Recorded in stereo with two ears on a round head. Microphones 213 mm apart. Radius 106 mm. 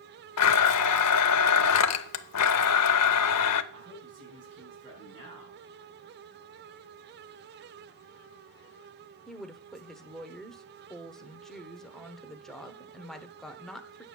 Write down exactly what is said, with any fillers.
He would have put his lawyers, Poles, and Jews onto the job and might have got not three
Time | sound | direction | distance
0.4 | a blender | 75° left (ahead or behind) | 0.7 m
3.7 | a man speaking | 55° right (ahead or behind) | 5.5 m
9.3 | a woman speaking | centre (ahead or behind) | 1.2 m